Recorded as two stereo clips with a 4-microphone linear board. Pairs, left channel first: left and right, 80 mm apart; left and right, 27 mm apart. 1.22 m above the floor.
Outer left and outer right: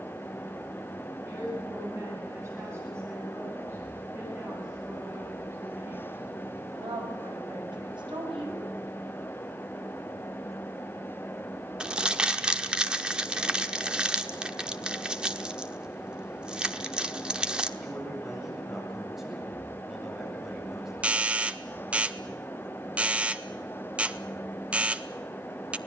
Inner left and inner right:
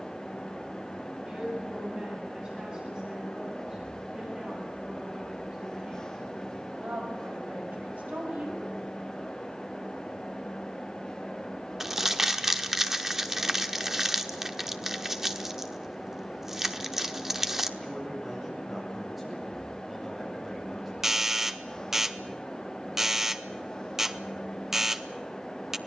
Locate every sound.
1.2 s a woman speaking: 40° right (ahead or behind), 8.5 m; by 6.5 s 25° right (ahead or behind), 12 m
6.6 s a woman speaking: 80° right, 5.5 m
11.8 s crumpling: 15° right (ahead or behind), 1.1 m
17.8 s a man speaking: 5° right (ahead or behind), 9 m
21.0 s a doorbell: 15° right (ahead or behind), 0.7 m